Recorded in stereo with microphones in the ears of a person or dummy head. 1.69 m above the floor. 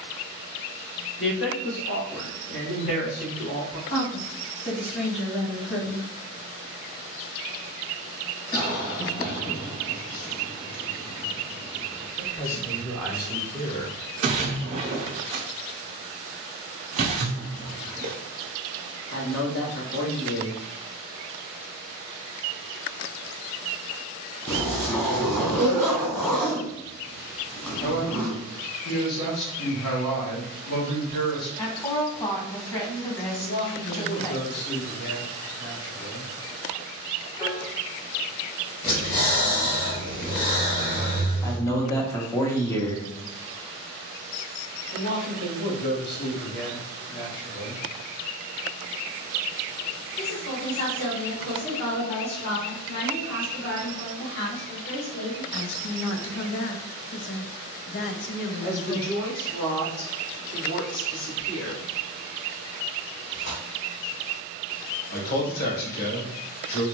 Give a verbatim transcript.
The effect was awkward and embarrassing to all parties. Awkward, said the stranger rather curtly. It has made your eyes see clearer. I've known that for forty years. However, he is asking how I, loving Paris... At four o'clock, will threaten the rest of the day. Go to sleep again, naturally. I've known that for forty years. And Washington would go to sleep again, naturally. This is Holding South Sylvia, closely followed by a strong, running across the garden toward the house with first wave. Ask me not to come back, he said. That's you. As the joints rot, the warts disappear. I called a taxi cab, drove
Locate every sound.
1.2 s a man speaking: 60° left (ahead or behind), 1.0 m; by 3.8 s 80° left, 2.5 m
3.9 s a woman speaking: 75° left (ahead or behind), 1.9 m
8.5 s a cough: 50° left (ahead or behind), 1.8 m
12.2 s a man speaking: 15° left (ahead or behind), 0.8 m
14.2 s a splash: 35° right (ahead or behind), 0.6 m
19.1 s a man speaking: 75° left (ahead or behind), 1.7 m
24.5 s a zipper: 10° left (ahead or behind), 1.1 m
27.8 s a man speaking: 75° left (ahead or behind), 1.3 m
31.6 s a woman speaking: 25° left (ahead or behind), 1.1 m
33.4 s a man speaking: 60° left (ahead or behind), 1.2 m
37.4 s a piano: 45° left (ahead or behind), 2 m
38.8 s breathing: 55° left (ahead or behind), 1.8 m
41.4 s a man speaking: 20° left (ahead or behind), 0.8 m
44.9 s a man speaking: 70° left (ahead or behind), 1.7 m
50.2 s a woman speaking: 60° left (ahead or behind), 1.5 m
55.5 s a woman speaking: 60° left (ahead or behind), 0.6 m
58.6 s a woman speaking: 75° left (ahead or behind), 2.0 m
63.3 s tearing paper: 50° left (ahead or behind), 1.2 m
65.1 s a man speaking: 55° left (ahead or behind), 1.5 m